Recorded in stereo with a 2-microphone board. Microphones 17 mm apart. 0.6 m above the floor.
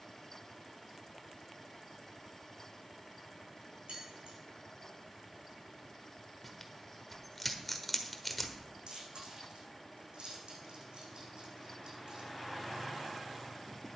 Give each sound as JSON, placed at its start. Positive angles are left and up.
{"t": 3.9, "sound": "keys jangling", "side_deg": -65, "distance_m": 5.0}
{"t": 6.4, "sound": "tearing paper", "side_deg": 5, "distance_m": 1.3}
{"t": 8.9, "sound": "chewing", "side_deg": -85, "distance_m": 8.0}